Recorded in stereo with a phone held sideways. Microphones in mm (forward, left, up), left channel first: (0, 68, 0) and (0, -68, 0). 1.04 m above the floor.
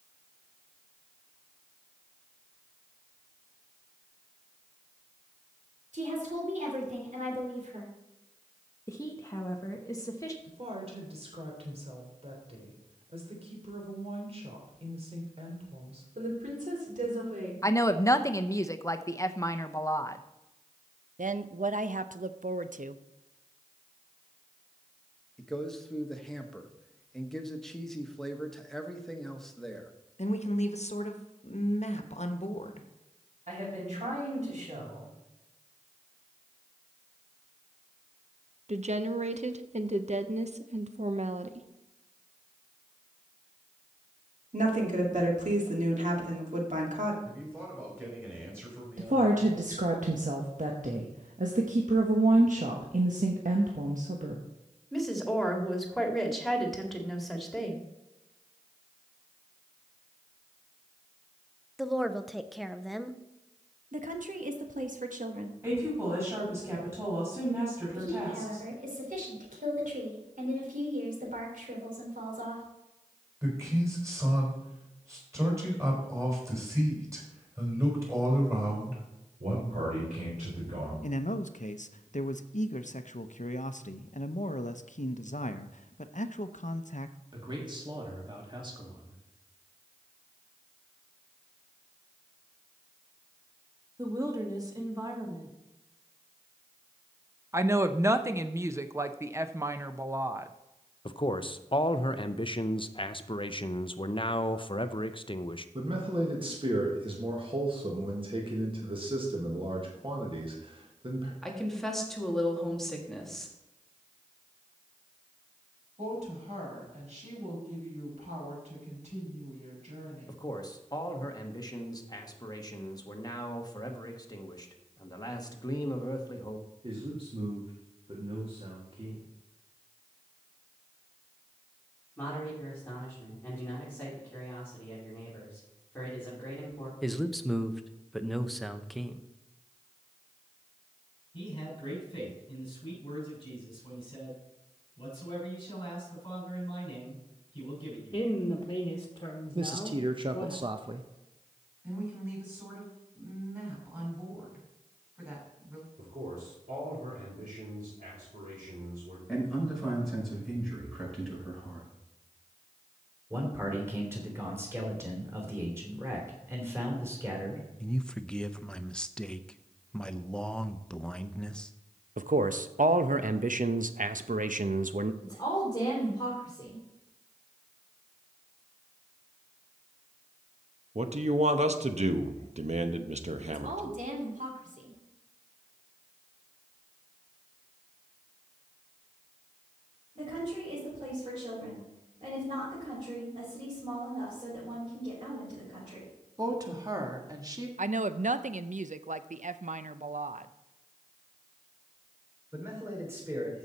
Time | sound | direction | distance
5.9 | a woman speaking | 65° right (ahead or behind) | 2.5 m
8.9 | a woman speaking | 25° left (ahead or behind) | 1.0 m
10.4 | a woman speaking | 50° right (ahead or behind) | 3 m
16.1 | a woman speaking | 70° right (ahead or behind) | 3.5 m
17.6 | a woman speaking | 25° left (ahead or behind) | 0.6 m
21.2 | a woman speaking | 70° right (ahead or behind) | 0.6 m
25.4 | a man speaking | 5° left (ahead or behind) | 1.2 m
30.2 | a woman speaking | 55° left (ahead or behind) | 1.1 m
33.5 | a man speaking | 60° right (ahead or behind) | 6 m
38.7 | a woman speaking | 55° right (ahead or behind) | 0.7 m
44.5 | a woman speaking | 65° right (ahead or behind) | 2.5 m
47.2 | a man speaking | 15° right (ahead or behind) | 4 m
49.0 | a woman speaking | 70° right (ahead or behind) | 1.1 m
54.9 | a woman speaking | centre (ahead or behind) | 1.9 m
61.8 | a woman speaking | centre (ahead or behind) | 0.6 m
63.9 | a woman speaking | 75° right (ahead or behind) | 1.4 m
65.6 | a woman speaking | 20° right (ahead or behind) | 5 m
67.9 | a woman speaking | 80° right | 3.5 m
73.4 | a man speaking | 20° right (ahead or behind) | 4.5 m
79.4 | a man speaking | 65° right (ahead or behind) | 3.5 m
81.0 | a man speaking | 65° left (ahead or behind) | 0.7 m
87.3 | a man speaking | 35° right (ahead or behind) | 2.5 m
94.0 | a woman speaking | 25° right (ahead or behind) | 1.9 m
97.5 | a woman speaking | 20° right (ahead or behind) | 0.6 m
101.0 | a man speaking | 40° left (ahead or behind) | 0.6 m
105.8 | a man speaking | 40° right (ahead or behind) | 1.7 m
111.4 | a woman speaking | 5° left (ahead or behind) | 1.7 m
116.0 | a woman speaking | 55° right (ahead or behind) | 5.5 m
120.3 | a man speaking | 30° left (ahead or behind) | 1.3 m
126.8 | a man speaking | 40° right (ahead or behind) | 1.8 m
132.2 | a man speaking | 15° left (ahead or behind) | 3.5 m
137.0 | a man speaking | centre (ahead or behind) | 0.8 m
141.3 | a man speaking | 35° left (ahead or behind) | 6 m
148.1 | a woman speaking | 25° left (ahead or behind) | 1.3 m
149.6 | a man speaking | 40° right (ahead or behind) | 0.6 m
151.8 | a woman speaking | 20° right (ahead or behind) | 5.5 m
156.0 | a man speaking | 80° right | 4 m
159.3 | a man speaking | centre (ahead or behind) | 6 m
163.3 | a man speaking | 20° right (ahead or behind) | 3 m
167.8 | a man speaking | 5° left (ahead or behind) | 0.6 m
172.2 | a man speaking | 75° right (ahead or behind) | 0.7 m
175.2 | a woman speaking | 30° left (ahead or behind) | 4 m
180.9 | a man speaking | 55° right (ahead or behind) | 0.9 m
183.5 | a woman speaking | 70° right (ahead or behind) | 2 m
190.2 | a woman speaking | 45° right (ahead or behind) | 6 m
196.4 | a woman speaking | 25° right (ahead or behind) | 1.6 m
197.8 | a woman speaking | 65° right (ahead or behind) | 0.5 m
202.5 | a man speaking | 20° right (ahead or behind) | 4 m